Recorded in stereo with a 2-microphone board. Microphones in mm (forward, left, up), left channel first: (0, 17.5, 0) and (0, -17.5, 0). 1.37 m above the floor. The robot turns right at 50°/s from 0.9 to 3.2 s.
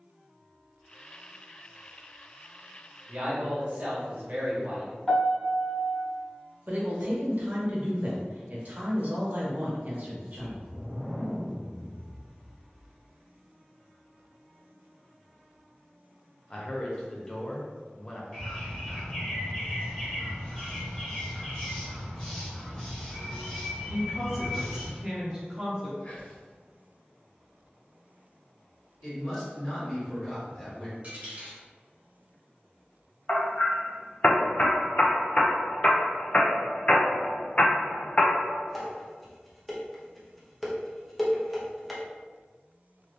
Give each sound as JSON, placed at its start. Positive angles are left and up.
{"t": 3.1, "sound": "a man speaking", "side_deg": -55, "distance_m": 1.0}
{"t": 5.1, "sound": "a piano", "side_deg": 10, "distance_m": 1.9}
{"t": 6.7, "sound": "a woman speaking", "side_deg": -50, "distance_m": 0.9}
{"t": 10.3, "sound": "a whoosh", "side_deg": 0, "distance_m": 0.7}
{"t": 16.5, "sound": "a man speaking", "side_deg": 25, "distance_m": 0.5}
{"t": 18.3, "sound": "a bird", "side_deg": 25, "distance_m": 1.2}
{"t": 23.9, "sound": "a woman speaking", "side_deg": -10, "distance_m": 1.0}
{"t": 26.0, "sound": "whispering", "side_deg": 35, "distance_m": 0.9}
{"t": 29.0, "sound": "a man speaking", "side_deg": 15, "distance_m": 1.3}
{"t": 31.0, "sound": "a dropped coin", "side_deg": -35, "distance_m": 1.6}
{"t": 33.3, "sound": "hammering", "side_deg": 35, "distance_m": 0.6}
{"t": 38.7, "sound": "dishes clattering", "side_deg": 0, "distance_m": 0.7}